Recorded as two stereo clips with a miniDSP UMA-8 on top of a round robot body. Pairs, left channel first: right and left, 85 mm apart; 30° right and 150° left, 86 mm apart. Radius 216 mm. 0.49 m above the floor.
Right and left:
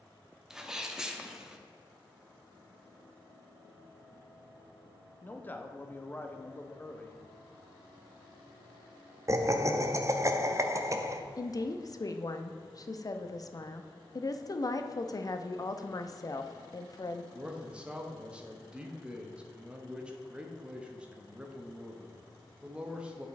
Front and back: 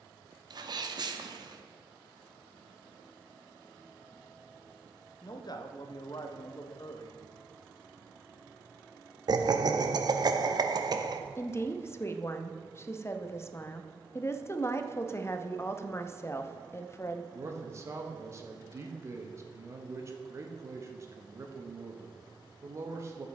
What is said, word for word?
No doubt we'll be arriving a little early. Indeed, sweet one, she said with a smile. It is delightful to have you all to myself, and Fred. North and south of us are deep bays, beyond which great glaciers come rippling over the lower slope.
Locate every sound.
0.5 s a sneeze: 175° left, 1.1 m
5.2 s a man speaking: 25° right, 0.9 m
9.3 s laughter: 135° left, 0.9 m
11.4 s a woman speaking: 75° right, 0.8 m
17.3 s a man speaking: 160° left, 1.2 m